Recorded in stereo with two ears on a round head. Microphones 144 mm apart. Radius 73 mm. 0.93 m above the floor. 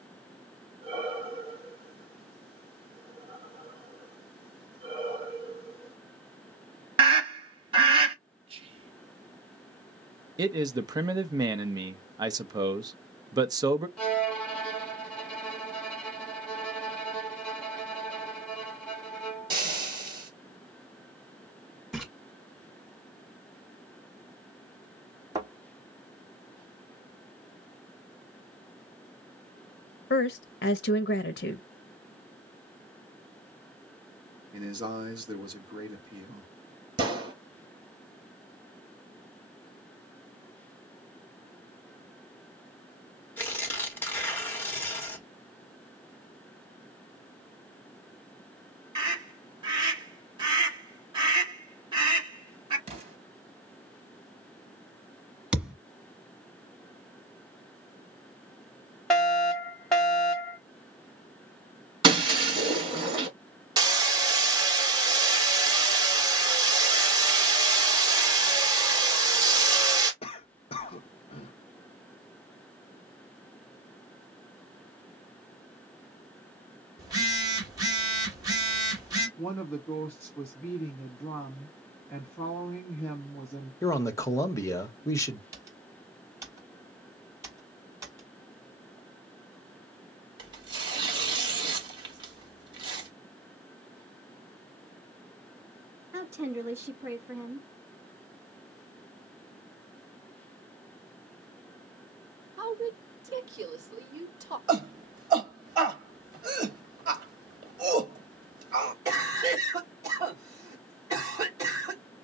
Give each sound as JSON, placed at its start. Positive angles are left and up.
{"t": 0.8, "sound": "breathing", "side_deg": -35, "distance_m": 1.7}
{"t": 7.0, "sound": "a scream", "side_deg": -35, "distance_m": 1.4}
{"t": 8.5, "sound": "whispering", "side_deg": -35, "distance_m": 0.7}
{"t": 10.4, "sound": "a man speaking", "side_deg": -25, "distance_m": 0.6}
{"t": 14.0, "sound": "a violin", "side_deg": 5, "distance_m": 1.4}
{"t": 19.5, "sound": "frying", "side_deg": -30, "distance_m": 3.5}
{"t": 21.9, "sound": "a splash", "side_deg": -5, "distance_m": 1.9}
{"t": 25.4, "sound": "a thud", "side_deg": -25, "distance_m": 1.9}
{"t": 30.1, "sound": "a woman speaking", "side_deg": 70, "distance_m": 0.6}
{"t": 34.5, "sound": "a man speaking", "side_deg": -30, "distance_m": 1.3}
{"t": 37.0, "sound": "a gunshot", "side_deg": -30, "distance_m": 4.0}
{"t": 43.4, "sound": "tearing paper", "side_deg": 15, "distance_m": 1.2}
{"t": 49.0, "sound": "a scream", "side_deg": -30, "distance_m": 2.5}
{"t": 52.9, "sound": "an explosion", "side_deg": -40, "distance_m": 3.0}
{"t": 55.5, "sound": "a thud", "side_deg": -5, "distance_m": 1.3}
{"t": 59.1, "sound": "a fire alarm", "side_deg": 5, "distance_m": 1.5}
{"t": 62.0, "sound": "breaking glass", "side_deg": -35, "distance_m": 3.5}
{"t": 63.8, "sound": "hammering", "side_deg": -25, "distance_m": 2.0}
{"t": 70.2, "sound": "a cough", "side_deg": 35, "distance_m": 0.8}
{"t": 77.0, "sound": "a phone buzzing", "side_deg": -25, "distance_m": 3.0}
{"t": 79.4, "sound": "a woman speaking", "side_deg": 5, "distance_m": 1.6}
{"t": 83.8, "sound": "a man speaking", "side_deg": 20, "distance_m": 1.0}
{"t": 85.5, "sound": "typing on a keyboard", "side_deg": -20, "distance_m": 2.5}
{"t": 90.4, "sound": "tearing paper", "side_deg": -30, "distance_m": 1.4}
{"t": 96.1, "sound": "a woman speaking", "side_deg": -15, "distance_m": 1.3}
{"t": 102.6, "sound": "a woman speaking", "side_deg": -25, "distance_m": 2.0}
{"t": 104.7, "sound": "a shout", "side_deg": -30, "distance_m": 3.5}
{"t": 109.0, "sound": "a cough", "side_deg": -20, "distance_m": 2.5}